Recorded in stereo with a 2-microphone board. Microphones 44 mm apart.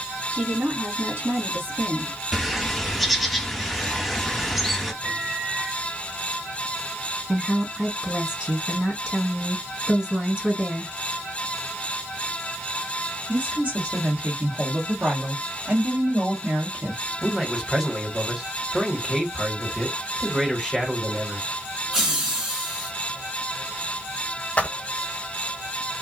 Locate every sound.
0.3 s a woman speaking: 55° right (ahead or behind), 2 m
2.3 s a bird: centre (ahead or behind), 0.7 m
5.0 s a microwave: 35° right (ahead or behind), 2.5 m
7.3 s a woman speaking: 25° right (ahead or behind), 1.9 m
13.3 s a woman speaking: 30° right (ahead or behind), 1.3 m
17.2 s a man speaking: 5° right (ahead or behind), 1.6 m
21.9 s laughter: 5° right (ahead or behind), 1.5 m
24.6 s footsteps: 30° left (ahead or behind), 0.6 m